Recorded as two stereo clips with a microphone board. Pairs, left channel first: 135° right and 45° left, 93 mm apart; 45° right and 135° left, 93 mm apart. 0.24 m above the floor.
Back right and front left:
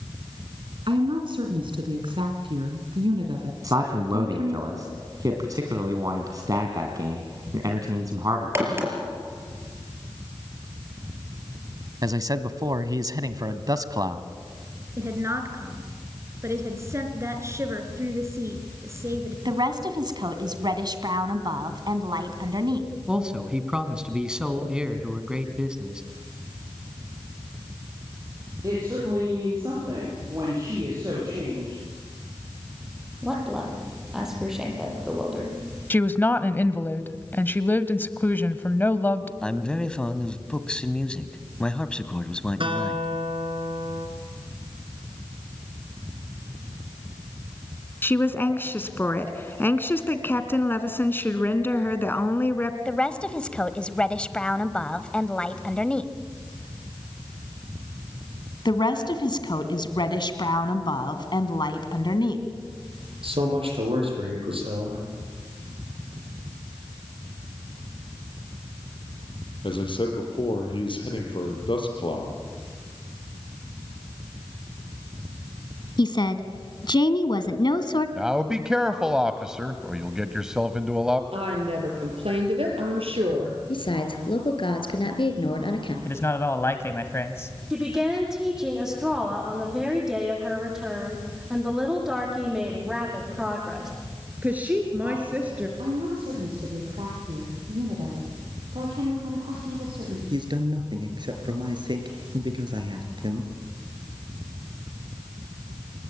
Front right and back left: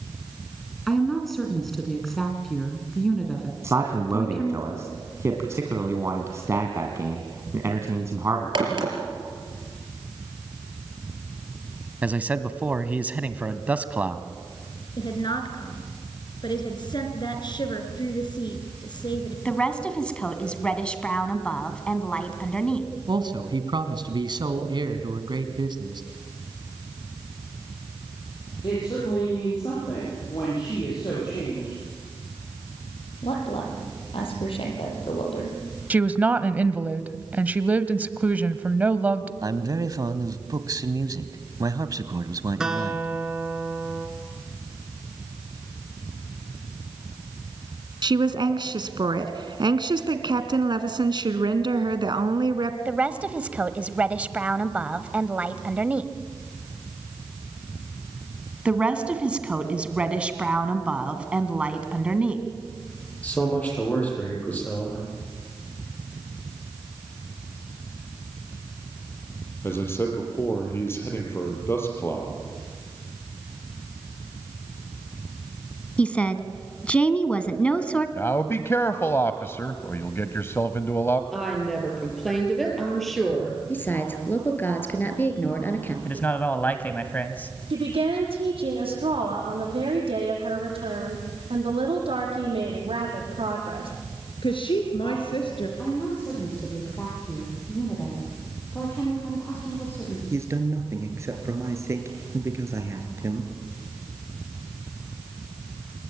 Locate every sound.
0.9 s a woman speaking: 45° left, 2.5 m
3.6 s a man speaking: 85° left, 2 m
8.6 s a crack: 105° left, 4.5 m
12.0 s a man speaking: 70° left, 1.3 m
15.0 s a woman speaking: 15° right, 4 m
19.4 s a woman speaking: 30° left, 2.5 m
23.1 s a man speaking: 125° left, 2.5 m
28.6 s a woman speaking: 5° right, 9.5 m
33.2 s a woman speaking: 40° right, 7 m
35.9 s a woman speaking: 175° right, 1.1 m
39.4 s a man speaking: 150° left, 1.3 m
42.6 s a guitar: 55° left, 3 m
48.0 s a woman speaking: 160° left, 2 m
52.9 s a woman speaking: 175° left, 1.0 m
58.6 s a woman speaking: 150° right, 2 m
63.2 s a man speaking: 30° left, 9 m
69.6 s a man speaking: 110° right, 6 m
76.0 s a woman speaking: 120° right, 1.7 m
78.2 s a man speaking: 30° right, 1.1 m
81.3 s a woman speaking: 45° left, 7 m
83.7 s a woman speaking: 110° right, 4 m
86.0 s a man speaking: 100° right, 1.4 m
87.7 s a woman speaking: 130° left, 9.5 m
94.4 s a woman speaking: 30° right, 3.5 m
95.8 s a woman speaking: 25° left, 8 m
100.3 s a man speaking: 80° left, 3.5 m